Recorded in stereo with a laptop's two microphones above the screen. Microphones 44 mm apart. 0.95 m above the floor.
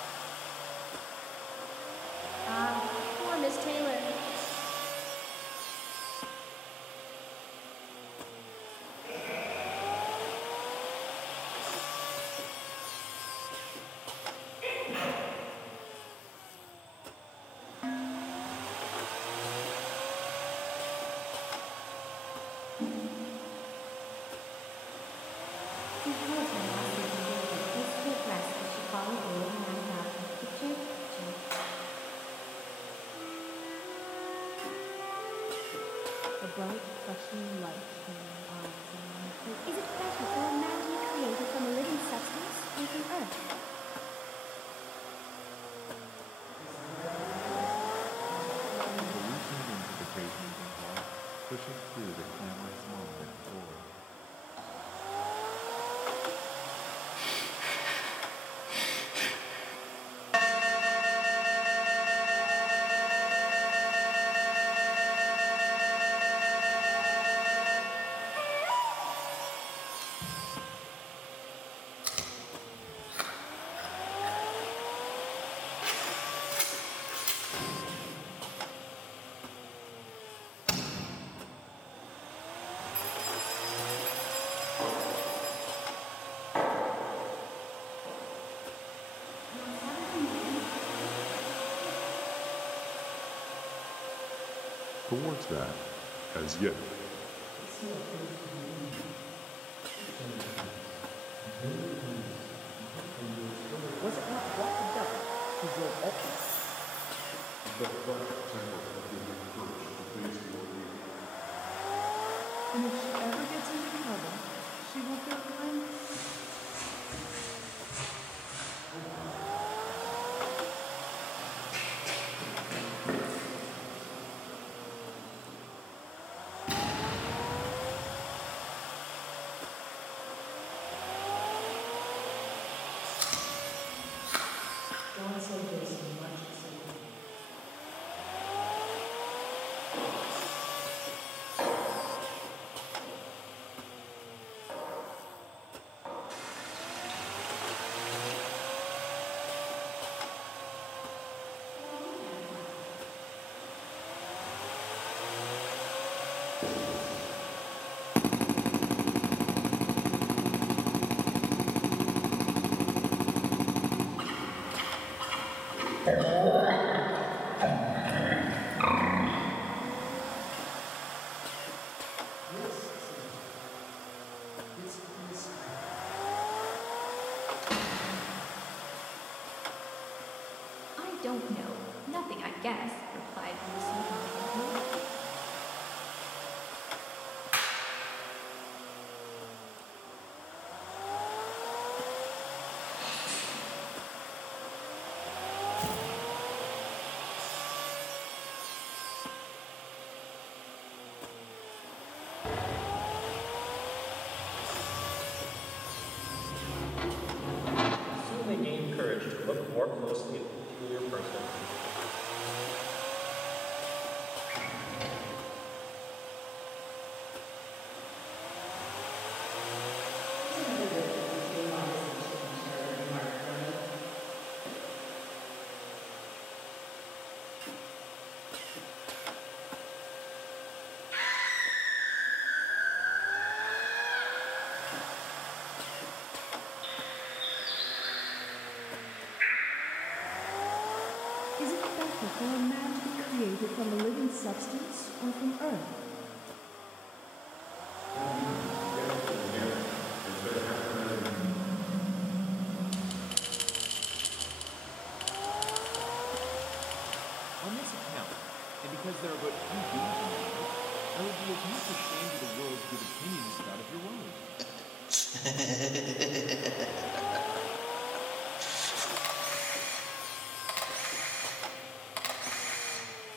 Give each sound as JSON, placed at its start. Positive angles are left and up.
{"t": 2.5, "sound": "a woman speaking", "side_deg": 5, "distance_m": 1.8}
{"t": 9.0, "sound": "laughter", "side_deg": -25, "distance_m": 5.5}
{"t": 14.6, "sound": "a sneeze", "side_deg": 15, "distance_m": 4.0}
{"t": 17.8, "sound": "dishes clattering", "side_deg": -35, "distance_m": 0.7}
{"t": 22.8, "sound": "a whoosh", "side_deg": 10, "distance_m": 2.5}
{"t": 26.0, "sound": "a woman speaking", "side_deg": 45, "distance_m": 1.3}
{"t": 31.5, "sound": "breaking glass", "side_deg": 75, "distance_m": 2.5}
{"t": 33.1, "sound": "a flute", "side_deg": -80, "distance_m": 4.0}
{"t": 36.4, "sound": "a woman speaking", "side_deg": -25, "distance_m": 0.6}
{"t": 39.7, "sound": "a woman speaking", "side_deg": -30, "distance_m": 0.8}
{"t": 46.6, "sound": "a man speaking", "side_deg": 20, "distance_m": 5.0}
{"t": 49.1, "sound": "a man speaking", "side_deg": 20, "distance_m": 0.8}
{"t": 54.6, "sound": "tapping", "side_deg": -80, "distance_m": 2.5}
{"t": 57.2, "sound": "breathing", "side_deg": 15, "distance_m": 0.5}
{"t": 60.3, "sound": "an alarm", "side_deg": -10, "distance_m": 1.7}
{"t": 68.3, "sound": "a baby crying", "side_deg": 50, "distance_m": 1.0}
{"t": 70.0, "sound": "a splash", "side_deg": -5, "distance_m": 1.6}
{"t": 72.0, "sound": "chewing", "side_deg": -35, "distance_m": 1.2}
{"t": 75.8, "sound": "scissors", "side_deg": -25, "distance_m": 1.7}
{"t": 77.4, "sound": "a door slam", "side_deg": 30, "distance_m": 3.0}
{"t": 83.0, "sound": "keys jangling", "side_deg": -10, "distance_m": 2.0}
{"t": 84.8, "sound": "a clink", "side_deg": 20, "distance_m": 4.0}
{"t": 89.5, "sound": "a woman speaking", "side_deg": 35, "distance_m": 1.6}
{"t": 95.1, "sound": "a man speaking", "side_deg": -10, "distance_m": 0.5}
{"t": 97.6, "sound": "a man speaking", "side_deg": -60, "distance_m": 4.0}
{"t": 104.0, "sound": "a man speaking", "side_deg": -50, "distance_m": 0.6}
{"t": 106.2, "sound": "keys jangling", "side_deg": -25, "distance_m": 5.5}
{"t": 107.6, "sound": "a man speaking", "side_deg": 65, "distance_m": 1.8}
{"t": 112.7, "sound": "a woman speaking", "side_deg": 10, "distance_m": 0.8}
{"t": 115.9, "sound": "footsteps", "side_deg": 55, "distance_m": 2.5}
{"t": 118.9, "sound": "a man speaking", "side_deg": -35, "distance_m": 3.0}
{"t": 121.4, "sound": "running footsteps", "side_deg": -5, "distance_m": 2.5}
{"t": 126.7, "sound": "an explosion", "side_deg": -30, "distance_m": 2.5}
{"t": 133.2, "sound": "chewing", "side_deg": -40, "distance_m": 1.1}
{"t": 135.1, "sound": "a woman speaking", "side_deg": -85, "distance_m": 3.5}
{"t": 139.9, "sound": "a clink", "side_deg": -20, "distance_m": 3.5}
{"t": 146.3, "sound": "a running tap", "side_deg": -10, "distance_m": 1.4}
{"t": 151.7, "sound": "a woman speaking", "side_deg": -20, "distance_m": 5.0}
{"t": 156.6, "sound": "writing", "side_deg": -50, "distance_m": 4.5}
{"t": 158.2, "sound": "a drill", "side_deg": 45, "distance_m": 0.5}
{"t": 164.2, "sound": "chewing", "side_deg": -40, "distance_m": 2.5}
{"t": 172.5, "sound": "a man speaking", "side_deg": 75, "distance_m": 2.5}
{"t": 177.6, "sound": "a door slam", "side_deg": 15, "distance_m": 1.2}
{"t": 181.0, "sound": "a woman speaking", "side_deg": 5, "distance_m": 0.9}
{"t": 187.5, "sound": "a clap", "side_deg": -50, "distance_m": 2.0}
{"t": 192.8, "sound": "a sneeze", "side_deg": -5, "distance_m": 4.5}
{"t": 195.8, "sound": "tearing paper", "side_deg": 60, "distance_m": 0.9}
{"t": 202.4, "sound": "a sliding door", "side_deg": 30, "distance_m": 0.9}
{"t": 208.1, "sound": "a man speaking", "side_deg": 20, "distance_m": 3.0}
{"t": 214.5, "sound": "a drawer", "side_deg": -25, "distance_m": 1.8}
{"t": 220.4, "sound": "a woman speaking", "side_deg": 30, "distance_m": 6.0}
{"t": 224.7, "sound": "a pop", "side_deg": -50, "distance_m": 3.0}
{"t": 231.1, "sound": "a scream", "side_deg": 70, "distance_m": 2.5}
{"t": 236.8, "sound": "a bird", "side_deg": -25, "distance_m": 2.5}
{"t": 241.6, "sound": "a woman speaking", "side_deg": 55, "distance_m": 0.7}
{"t": 248.1, "sound": "a man speaking", "side_deg": -20, "distance_m": 3.5}
{"t": 251.4, "sound": "typing on a keyboard", "side_deg": 35, "distance_m": 1.6}
{"t": 252.9, "sound": "a bell", "side_deg": 20, "distance_m": 0.6}
{"t": 257.6, "sound": "a man speaking", "side_deg": -45, "distance_m": 0.6}
{"t": 264.6, "sound": "laughter", "side_deg": -5, "distance_m": 1.6}
{"t": 269.2, "sound": "a camera shutter", "side_deg": 40, "distance_m": 1.2}